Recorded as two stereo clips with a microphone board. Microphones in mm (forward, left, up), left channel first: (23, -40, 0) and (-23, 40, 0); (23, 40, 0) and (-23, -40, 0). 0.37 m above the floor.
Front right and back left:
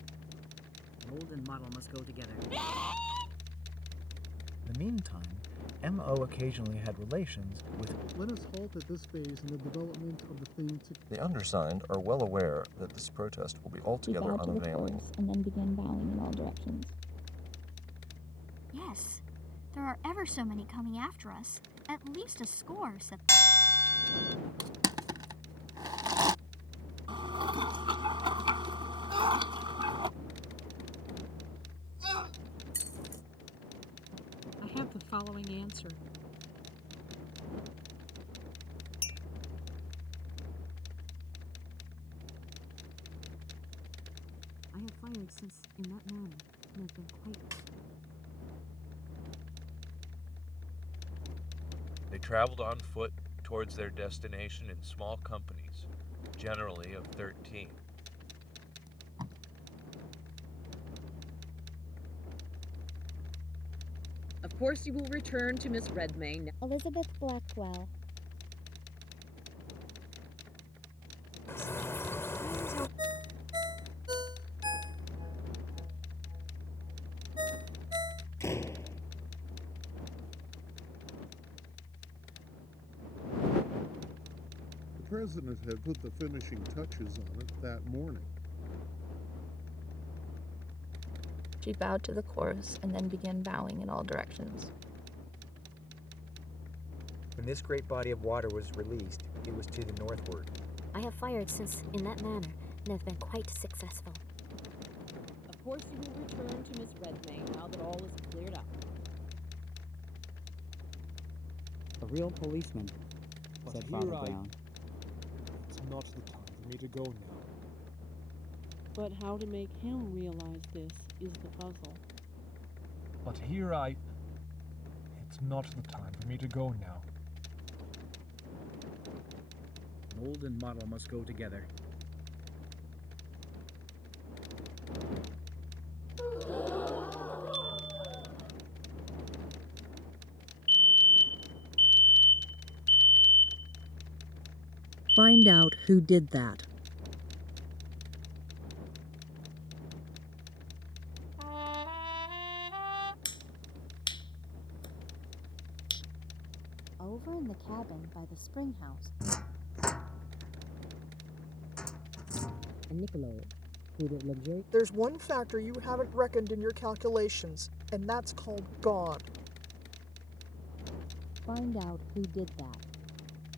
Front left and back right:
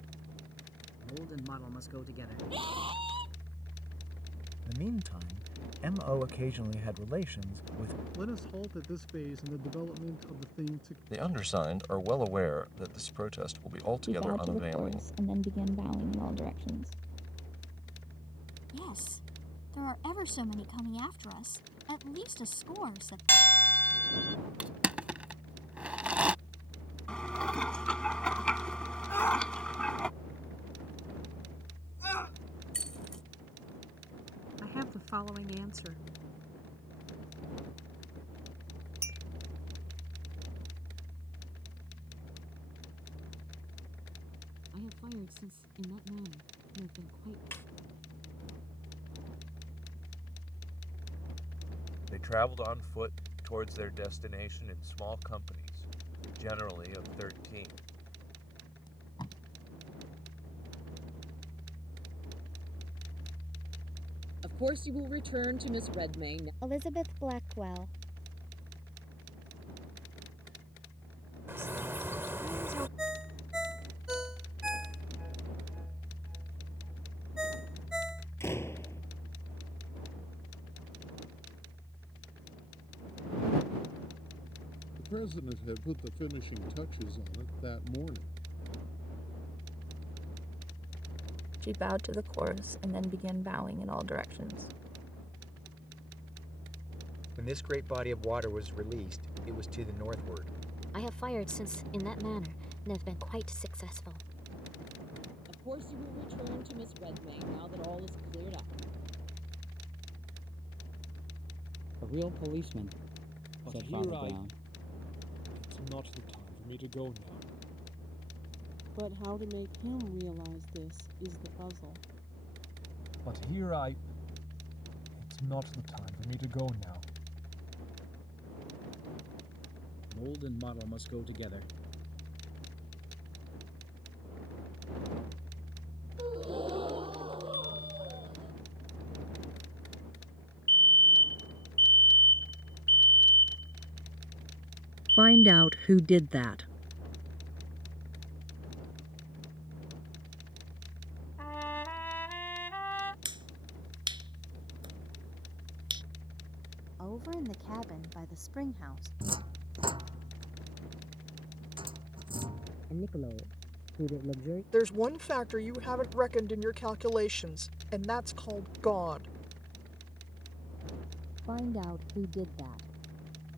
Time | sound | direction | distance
1.0 | a man speaking | 5° left | ?
2.5 | a scream | 140° right | ?
4.7 | a man speaking | 175° right | ?
8.2 | a man speaking | 25° right | ?
11.1 | a man speaking | 155° left | ?
14.0 | a woman speaking | 35° right | ?
18.7 | a woman speaking | 45° left | ?
23.3 | a bell | 5° right | ?
24.6 | crushing | 165° left | ?
27.1 | dishes clattering | 140° left | ?
29.1 | a shout | 125° left | ?
32.7 | keys jangling | 20° right | ?
34.6 | a woman speaking | 65° right | ?
39.0 | a clink | 65° right | ?
44.7 | a woman speaking | 120° right | ?
47.5 | a snare drum | 105° left | ?
52.1 | a man speaking | 25° left | ?
58.9 | tape being pulled | 85° left | ?
64.4 | a woman speaking | 140° right | ?
66.6 | a woman speaking | 35° right | ?
71.5 | a bird | 85° right | ?
73.0 | a ringtone | 155° left | ?
78.4 | a door slam | straight ahead | ?
85.0 | a man speaking | 65° left | ?
91.6 | a woman speaking | 170° right | ?
97.4 | a man speaking | 45° right | ?
100.9 | a woman speaking | 15° right | ?
105.5 | a woman speaking | 130° right | ?
112.0 | a man speaking | 120° right | ?
113.7 | a man speaking | 75° left | ?
119.0 | a woman speaking | 165° right | ?
123.2 | a man speaking | 40° left | ?
130.1 | a man speaking | 50° left | ?
136.2 | a gasp | 135° right | ?
137.5 | a chime | 60° right | ?
140.7 | a fire alarm | 120° left | ?
145.2 | a woman speaking | 160° left | ?
151.4 | a trumpet | 125° left | ?
153.2 | a finger snap | 90° right | ?
157.0 | a woman speaking | 35° right | ?
159.2 | a cupboard door | 140° right | ?
162.9 | a man speaking | 125° left | ?
164.7 | a woman speaking | 140° left | ?
171.5 | a woman speaking | 85° right | ?